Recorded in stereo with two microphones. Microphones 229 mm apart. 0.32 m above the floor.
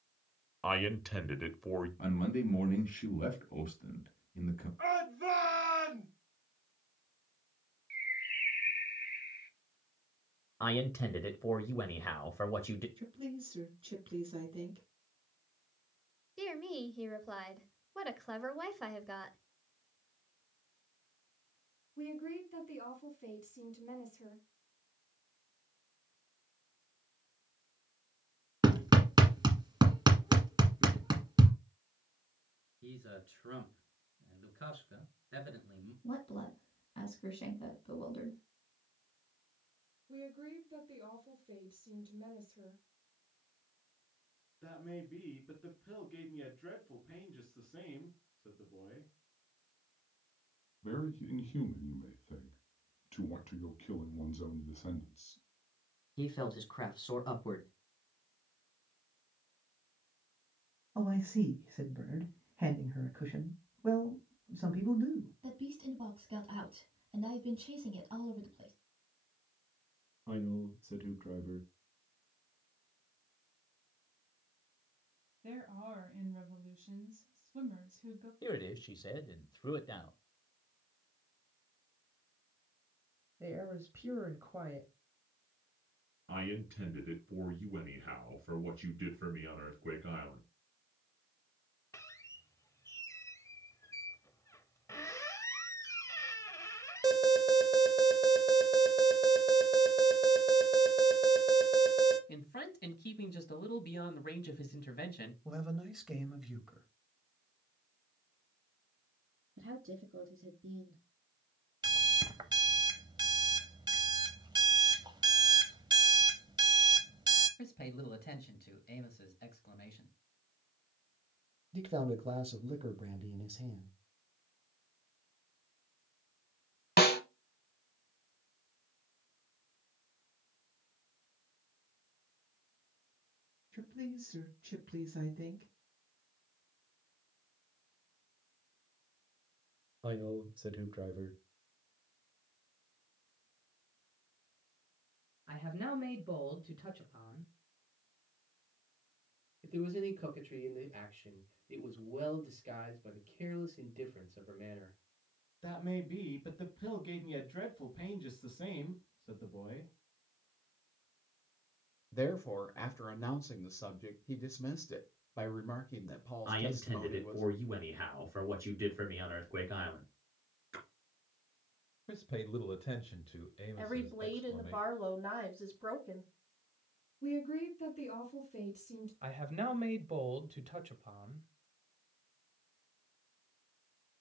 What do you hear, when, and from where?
0.6 s a man speaking: centre (ahead or behind), 0.9 m
2.0 s a man speaking: 40° left (ahead or behind), 2.5 m
4.8 s a shout: 65° right (ahead or behind), 4 m
7.9 s a bird: 50° left (ahead or behind), 0.6 m
10.6 s a man speaking: 15° left (ahead or behind), 1.1 m
13.0 s a woman speaking: 25° right (ahead or behind), 3.5 m
16.4 s a woman speaking: centre (ahead or behind), 1.0 m
22.0 s a woman speaking: 35° left (ahead or behind), 3 m
28.6 s hammering: 20° right (ahead or behind), 1.7 m
32.8 s a man speaking: 75° right (ahead or behind), 3 m
36.0 s a woman speaking: 25° left (ahead or behind), 3.5 m
40.1 s a woman speaking: 25° right (ahead or behind), 5 m
44.6 s a man speaking: 5° left (ahead or behind), 4 m
50.8 s a man speaking: 30° left (ahead or behind), 2.5 m
56.2 s a man speaking: 20° left (ahead or behind), 2 m
61.0 s a man speaking: 10° right (ahead or behind), 2 m
65.4 s a woman speaking: 25° right (ahead or behind), 5.5 m
70.3 s a man speaking: 10° right (ahead or behind), 2.5 m
75.4 s a woman speaking: 40° right (ahead or behind), 1.7 m
78.4 s a man speaking: 20° left (ahead or behind), 1.1 m
83.4 s a woman speaking: 10° right (ahead or behind), 1.4 m
86.3 s a man speaking: 70° right (ahead or behind), 4 m
91.9 s a squeak: 15° left (ahead or behind), 0.7 m
97.0 s an alarm: 20° right (ahead or behind), 1.5 m
102.3 s a man speaking: 50° left (ahead or behind), 1.6 m
105.5 s a man speaking: centre (ahead or behind), 1.9 m
109.6 s a woman speaking: 75° right (ahead or behind), 4 m
111.8 s an alarm clock: 20° right (ahead or behind), 0.8 m
117.6 s a man speaking: 45° left (ahead or behind), 1.7 m
121.7 s a man speaking: 30° right (ahead or behind), 1.7 m
127.0 s a snare drum: 50° left (ahead or behind), 1.0 m
133.7 s a woman speaking: 60° right (ahead or behind), 2.5 m
140.0 s a man speaking: 25° right (ahead or behind), 1.3 m
145.5 s a man speaking: 20° right (ahead or behind), 4 m
149.6 s a man speaking: 30° right (ahead or behind), 5 m
155.6 s a man speaking: 25° left (ahead or behind), 4 m
162.1 s a woman speaking: 15° left (ahead or behind), 1.0 m
166.4 s a man speaking: 15° right (ahead or behind), 4.5 m
170.7 s a splash: 75° right (ahead or behind), 3 m
172.1 s a man speaking: 30° left (ahead or behind), 0.9 m
173.8 s a woman speaking: 10° right (ahead or behind), 2 m
177.2 s a woman speaking: 35° left (ahead or behind), 3.5 m
179.2 s a man speaking: 35° right (ahead or behind), 1.3 m